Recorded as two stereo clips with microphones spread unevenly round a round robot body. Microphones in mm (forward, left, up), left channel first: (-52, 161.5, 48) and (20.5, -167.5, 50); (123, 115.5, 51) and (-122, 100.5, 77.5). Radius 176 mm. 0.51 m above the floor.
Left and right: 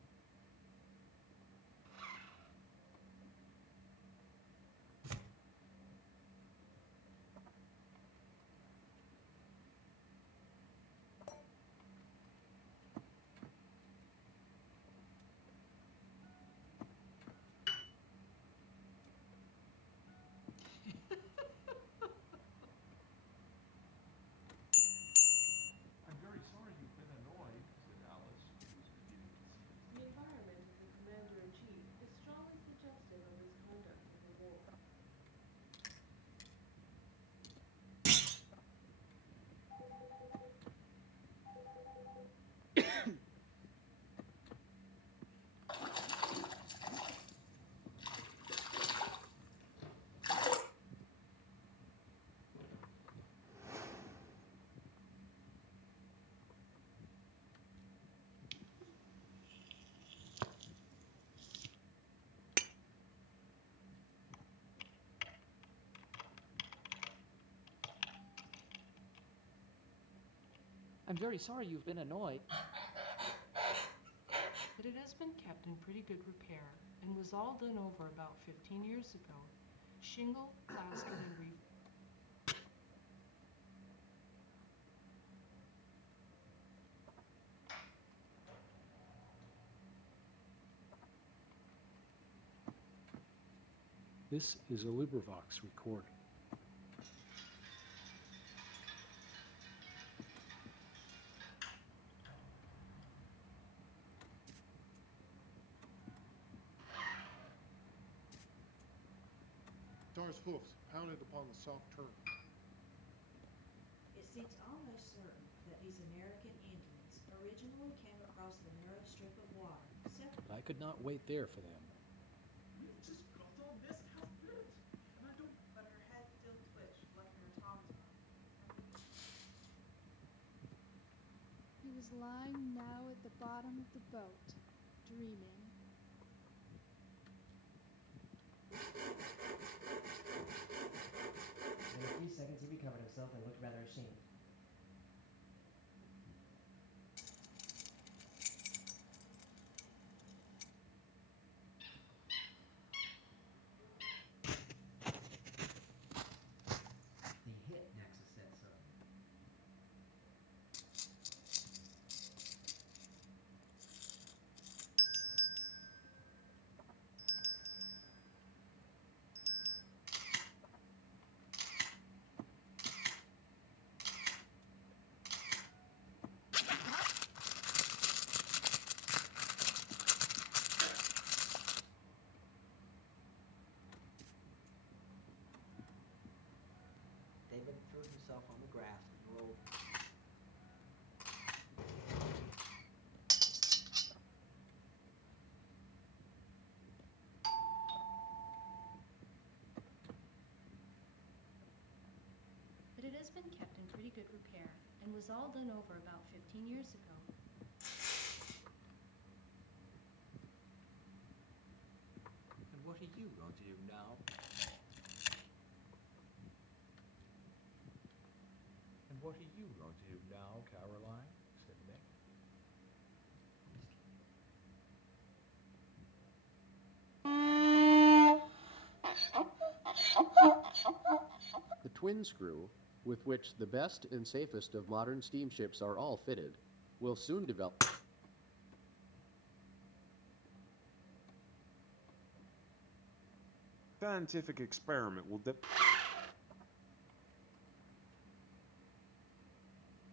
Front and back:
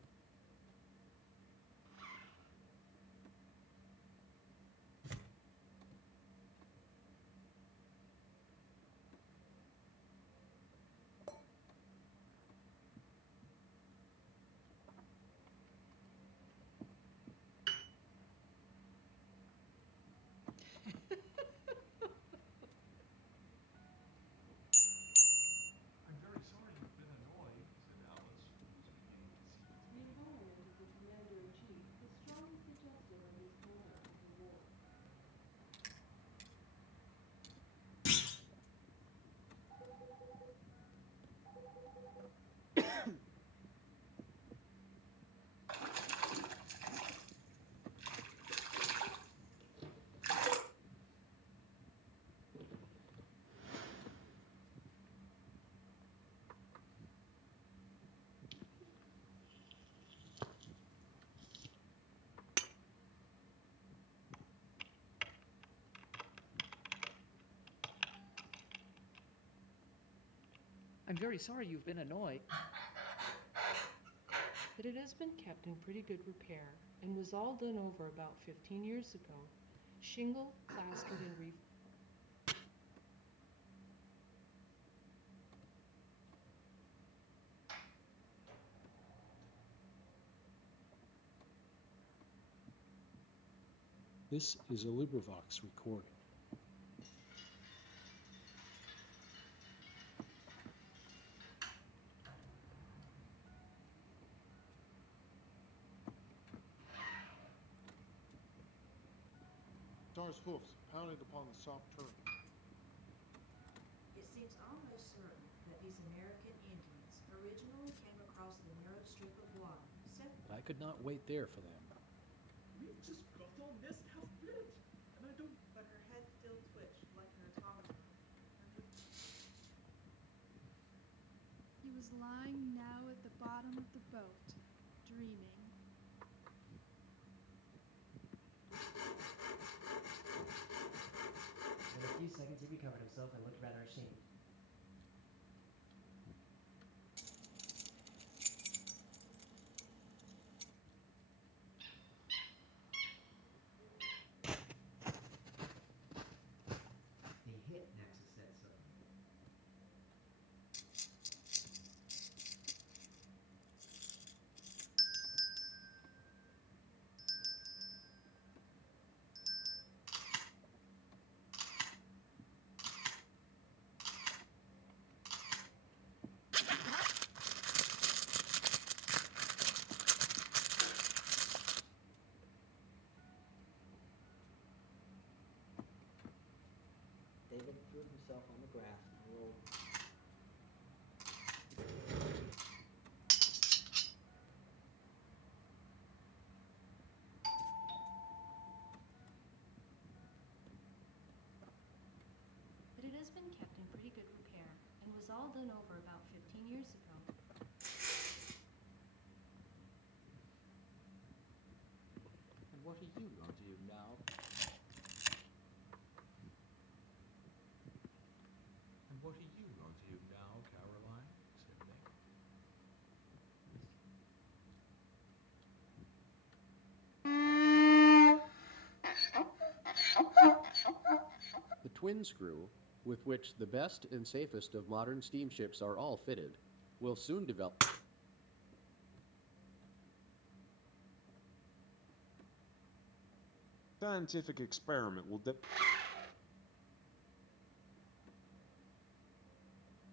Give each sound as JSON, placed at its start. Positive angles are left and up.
{"t": 1.9, "sound": "a zipper", "azimuth_deg": -125, "distance_m": 2.0}
{"t": 5.0, "sound": "tearing paper", "azimuth_deg": -120, "distance_m": 1.7}
{"t": 11.3, "sound": "a clink", "azimuth_deg": 110, "distance_m": 2.5}
{"t": 17.7, "sound": "a piano", "azimuth_deg": 150, "distance_m": 6.0}
{"t": 20.6, "sound": "a giggle", "azimuth_deg": 135, "distance_m": 2.0}
{"t": 24.7, "sound": "a bell", "azimuth_deg": 70, "distance_m": 1.2}
{"t": 26.1, "sound": "a man speaking", "azimuth_deg": -165, "distance_m": 3.5}
{"t": 29.9, "sound": "a woman speaking", "azimuth_deg": -70, "distance_m": 7.5}
{"t": 35.7, "sound": "crushing", "azimuth_deg": 180, "distance_m": 5.5}
{"t": 38.0, "sound": "a clunk", "azimuth_deg": -45, "distance_m": 1.8}
{"t": 39.7, "sound": "a phone ringing", "azimuth_deg": 160, "distance_m": 5.5}
{"t": 42.8, "sound": "a cough", "azimuth_deg": -100, "distance_m": 0.8}
{"t": 45.7, "sound": "a splash", "azimuth_deg": 180, "distance_m": 3.0}
{"t": 49.6, "sound": "a drawer", "azimuth_deg": 115, "distance_m": 8.5}
{"t": 53.4, "sound": "a whoosh", "azimuth_deg": -160, "distance_m": 1.7}
{"t": 58.5, "sound": "crushing", "azimuth_deg": -100, "distance_m": 1.0}
{"t": 62.6, "sound": "breaking glass", "azimuth_deg": -140, "distance_m": 0.7}
{"t": 64.3, "sound": "typing on a keyboard", "azimuth_deg": 95, "distance_m": 2.5}
{"t": 71.1, "sound": "a man speaking", "azimuth_deg": -10, "distance_m": 0.8}
{"t": 72.5, "sound": "breathing", "azimuth_deg": -150, "distance_m": 3.5}
{"t": 74.8, "sound": "a woman speaking", "azimuth_deg": 125, "distance_m": 2.0}
{"t": 80.7, "sound": "throat clearing", "azimuth_deg": -175, "distance_m": 6.5}
{"t": 82.5, "sound": "chopping", "azimuth_deg": 155, "distance_m": 1.6}
{"t": 87.7, "sound": "a sliding door", "azimuth_deg": 160, "distance_m": 9.0}
{"t": 94.3, "sound": "a man speaking", "azimuth_deg": 5, "distance_m": 0.7}
{"t": 97.0, "sound": "a chime", "azimuth_deg": -60, "distance_m": 9.0}
{"t": 101.6, "sound": "a sliding door", "azimuth_deg": 110, "distance_m": 4.5}
{"t": 106.8, "sound": "a zipper", "azimuth_deg": -110, "distance_m": 5.0}
{"t": 110.2, "sound": "a man speaking", "azimuth_deg": -30, "distance_m": 1.1}
{"t": 112.3, "sound": "a piano", "azimuth_deg": 170, "distance_m": 6.0}
{"t": 114.1, "sound": "a woman speaking", "azimuth_deg": 175, "distance_m": 6.0}
{"t": 120.5, "sound": "a man speaking", "azimuth_deg": -130, "distance_m": 0.7}
{"t": 122.7, "sound": "a man speaking", "azimuth_deg": 140, "distance_m": 9.0}
{"t": 125.8, "sound": "a woman speaking", "azimuth_deg": 125, "distance_m": 8.5}
{"t": 128.9, "sound": "an explosion", "azimuth_deg": 135, "distance_m": 8.0}
{"t": 131.8, "sound": "a woman speaking", "azimuth_deg": 175, "distance_m": 0.9}
{"t": 138.7, "sound": "sawing", "azimuth_deg": -10, "distance_m": 1.4}
{"t": 141.9, "sound": "a man speaking", "azimuth_deg": 170, "distance_m": 3.5}
{"t": 147.2, "sound": "keys jangling", "azimuth_deg": 115, "distance_m": 1.9}
{"t": 151.8, "sound": "a bird", "azimuth_deg": 155, "distance_m": 7.5}
{"t": 154.4, "sound": "footsteps", "azimuth_deg": 105, "distance_m": 0.6}
{"t": 157.4, "sound": "a man speaking", "azimuth_deg": -135, "distance_m": 7.0}
{"t": 160.7, "sound": "a dropped coin", "azimuth_deg": 65, "distance_m": 1.3}
{"t": 165.0, "sound": "a doorbell", "azimuth_deg": -110, "distance_m": 1.2}
{"t": 170.1, "sound": "a camera shutter", "azimuth_deg": -140, "distance_m": 3.5}
{"t": 176.5, "sound": "a zipper", "azimuth_deg": 150, "distance_m": 0.6}
{"t": 180.8, "sound": "a clap", "azimuth_deg": -65, "distance_m": 6.5}
{"t": 187.4, "sound": "a man speaking", "azimuth_deg": -60, "distance_m": 2.0}
{"t": 189.7, "sound": "a camera shutter", "azimuth_deg": -170, "distance_m": 6.5}
{"t": 191.8, "sound": "a cupboard door", "azimuth_deg": 135, "distance_m": 0.8}
{"t": 193.3, "sound": "cutlery clinking", "azimuth_deg": -155, "distance_m": 0.5}
{"t": 197.4, "sound": "a doorbell", "azimuth_deg": -120, "distance_m": 1.8}
{"t": 203.0, "sound": "a woman speaking", "azimuth_deg": -135, "distance_m": 2.5}
{"t": 207.8, "sound": "an explosion", "azimuth_deg": 130, "distance_m": 9.5}
{"t": 212.7, "sound": "a man speaking", "azimuth_deg": -60, "distance_m": 1.8}
{"t": 214.3, "sound": "a camera shutter", "azimuth_deg": 105, "distance_m": 3.0}
{"t": 219.1, "sound": "a man speaking", "azimuth_deg": -160, "distance_m": 2.0}
{"t": 223.7, "sound": "whispering", "azimuth_deg": -95, "distance_m": 8.0}
{"t": 227.2, "sound": "a shout", "azimuth_deg": -10, "distance_m": 1.0}
{"t": 231.8, "sound": "a man speaking", "azimuth_deg": -130, "distance_m": 0.6}
{"t": 237.8, "sound": "breaking glass", "azimuth_deg": -175, "distance_m": 2.5}
{"t": 244.0, "sound": "a man speaking", "azimuth_deg": -5, "distance_m": 0.7}
{"t": 245.6, "sound": "a zipper", "azimuth_deg": -125, "distance_m": 0.9}